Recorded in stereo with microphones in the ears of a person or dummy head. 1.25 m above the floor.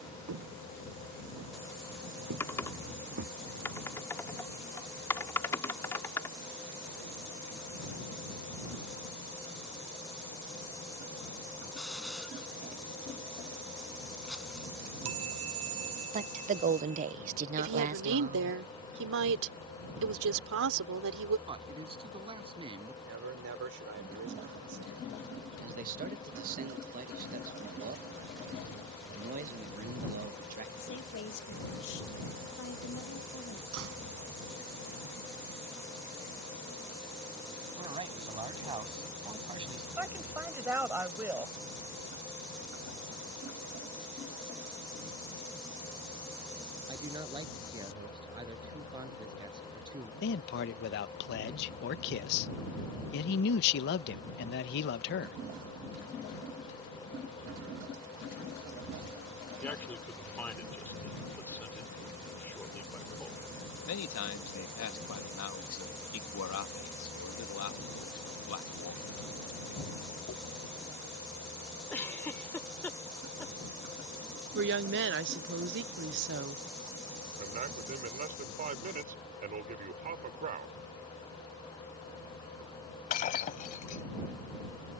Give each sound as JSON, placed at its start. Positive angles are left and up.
{"t": 0.3, "sound": "footsteps", "side_deg": -75}
{"t": 2.4, "sound": "typing on a keyboard", "side_deg": 10}
{"t": 11.8, "sound": "a hiss", "side_deg": 0}
{"t": 14.8, "sound": "a chime", "side_deg": -80}
{"t": 16.1, "sound": "a woman speaking", "side_deg": -35}
{"t": 17.6, "sound": "a woman speaking", "side_deg": -75}
{"t": 21.5, "sound": "a man speaking", "side_deg": -30}
{"t": 23.0, "sound": "a man speaking", "side_deg": -65}
{"t": 25.6, "sound": "a man speaking", "side_deg": -40}
{"t": 30.8, "sound": "a woman speaking", "side_deg": 65}
{"t": 33.7, "sound": "a door slam", "side_deg": -75}
{"t": 37.8, "sound": "a man speaking", "side_deg": -25}
{"t": 40.0, "sound": "a woman speaking", "side_deg": -10}
{"t": 46.9, "sound": "a man speaking", "side_deg": -20}
{"t": 50.2, "sound": "a man speaking", "side_deg": 60}
{"t": 59.6, "sound": "a man speaking", "side_deg": 5}
{"t": 63.9, "sound": "a man speaking", "side_deg": 75}
{"t": 70.3, "sound": "a dropped coin", "side_deg": 45}
{"t": 71.9, "sound": "a giggle", "side_deg": 10}
{"t": 74.5, "sound": "a woman speaking", "side_deg": -50}
{"t": 77.4, "sound": "a man speaking", "side_deg": -45}
{"t": 83.1, "sound": "breaking glass", "side_deg": 35}